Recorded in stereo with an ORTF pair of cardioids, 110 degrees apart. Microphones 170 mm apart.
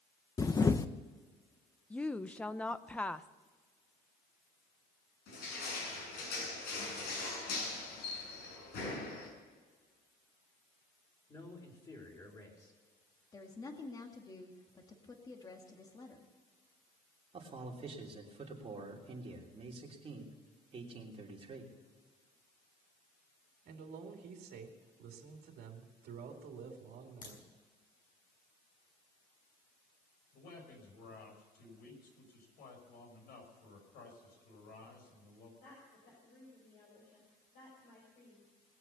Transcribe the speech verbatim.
You shall not pass. No inferior race. There is nothing now to do but to put the address to this letter. A fall of fishes at Futterpore, India, May sixteenth, eighteen thirty-three. And alone he sate, listening to them throughout the livelong night. The lampings were out for two weeks, which is quite long enough for a crisis to arise in the world. That's the best reason, the other. That's my creed.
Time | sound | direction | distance
0.4 | a camera shutter | 20° left | 0.8 m
1.9 | a woman speaking | 10° left | 0.7 m
5.3 | crushing | 70° left | 7.5 m
11.3 | a man speaking | 25° left | 5 m
13.3 | a woman speaking | 20° left | 2 m
17.3 | a man speaking | 35° right | 3 m
23.6 | a man speaking | 70° right | 2.5 m
27.2 | a crack | 55° left | 5.5 m
30.3 | a man speaking | 65° left | 6 m
35.6 | a woman speaking | 65° left | 5.5 m